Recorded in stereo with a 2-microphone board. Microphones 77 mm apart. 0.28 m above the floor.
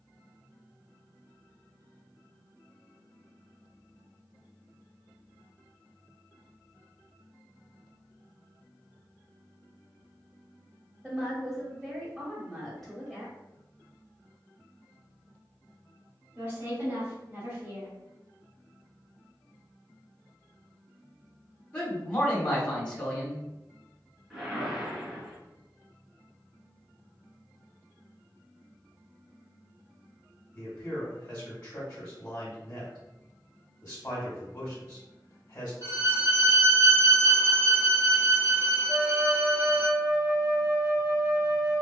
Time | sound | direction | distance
11.0 | a woman speaking | 5° right (ahead or behind) | 1.4 m
16.4 | a woman speaking | 25° right (ahead or behind) | 1.7 m
21.7 | a man speaking | 15° left (ahead or behind) | 1.2 m
24.3 | a whoosh | 5° right (ahead or behind) | 1.1 m
30.6 | a man speaking | 30° left (ahead or behind) | 1.2 m
35.8 | a violin | 40° left (ahead or behind) | 1.4 m
38.9 | a flute | 45° right (ahead or behind) | 0.6 m